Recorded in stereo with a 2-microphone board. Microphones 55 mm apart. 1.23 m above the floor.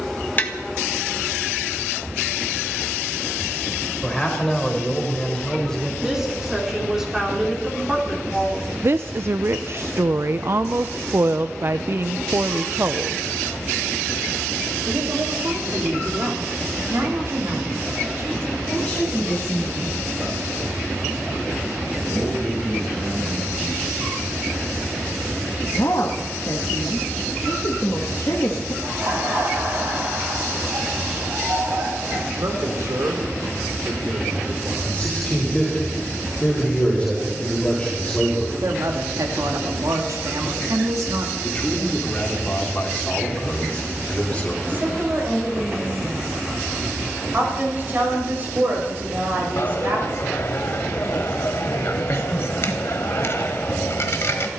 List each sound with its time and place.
0.4 s tapping: 35° left (ahead or behind), 1.5 m
4.0 s a man speaking: 10° left (ahead or behind), 4 m
6.0 s a woman speaking: 10° right (ahead or behind), 3.5 m
8.8 s a woman speaking: 45° right (ahead or behind), 0.5 m
14.8 s a woman speaking: 55° right (ahead or behind), 3.5 m
18.6 s a woman speaking: 5° left (ahead or behind), 8.5 m
22.1 s a man speaking: centre (ahead or behind), 9.5 m
25.7 s a woman speaking: 70° left (ahead or behind), 1.4 m
28.8 s laughter: 40° right (ahead or behind), 8.5 m
32.4 s a man speaking: 80° right, 3 m
34.8 s a man speaking: 20° left (ahead or behind), 6 m
38.6 s a woman speaking: 80° right, 2.0 m
41.4 s a man speaking: 20° left (ahead or behind), 4.5 m
44.6 s a woman speaking: 35° right (ahead or behind), 5 m
49.6 s a dropped coin: 50° left (ahead or behind), 1.5 m